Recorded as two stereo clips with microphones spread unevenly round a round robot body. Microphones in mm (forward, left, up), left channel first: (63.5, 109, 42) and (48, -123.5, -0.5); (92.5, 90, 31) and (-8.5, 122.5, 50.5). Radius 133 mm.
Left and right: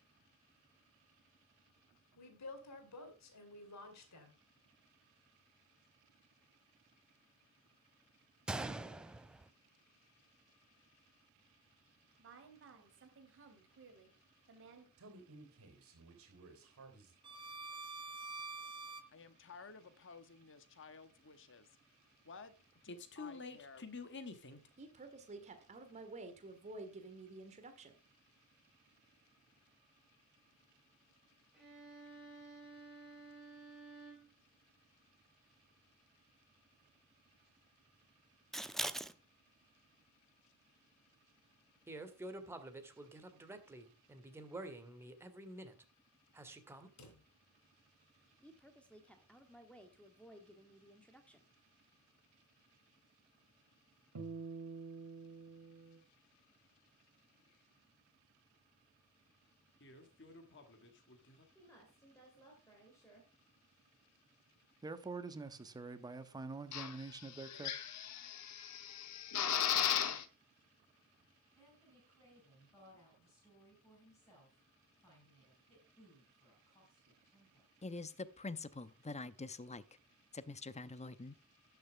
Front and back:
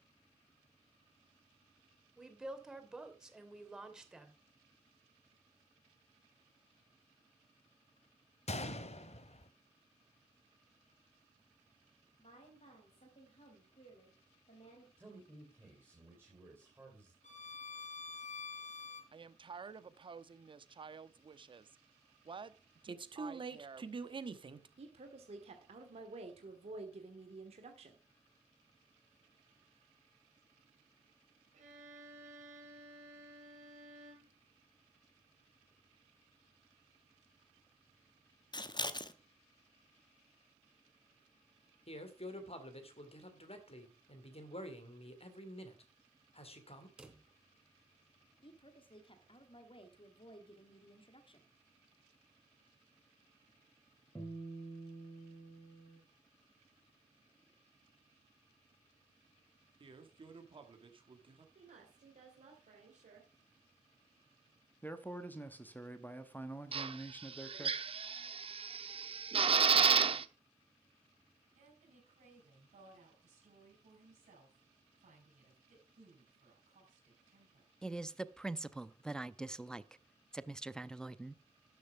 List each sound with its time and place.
2.2 s a woman speaking: 75° left, 3 m
8.5 s a gunshot: straight ahead, 0.6 m
12.2 s a woman speaking: 60° right, 2.5 m
15.0 s a man speaking: 115° right, 3 m
17.2 s a violin: 20° right, 1.6 m
19.1 s a woman speaking: 120° left, 0.8 m
22.9 s a man speaking: 125° left, 1.2 m
24.8 s a woman speaking: 150° right, 1.5 m
31.5 s a violin: straight behind, 4 m
38.5 s scissors: 10° right, 0.7 m
41.9 s a man speaking: 20° right, 1.9 m
47.0 s a drawer: 80° left, 2.5 m
48.4 s a woman speaking: 5° right, 1.2 m
54.1 s a guitar: 95° right, 1.9 m
59.8 s a man speaking: 125° left, 1.7 m
61.5 s a woman speaking: 170° left, 2.5 m
64.8 s a man speaking: 55° right, 1.0 m
66.7 s a drill: 120° left, 0.9 m
71.5 s a woman speaking: 165° left, 5.5 m
77.8 s a woman speaking: 35° left, 0.5 m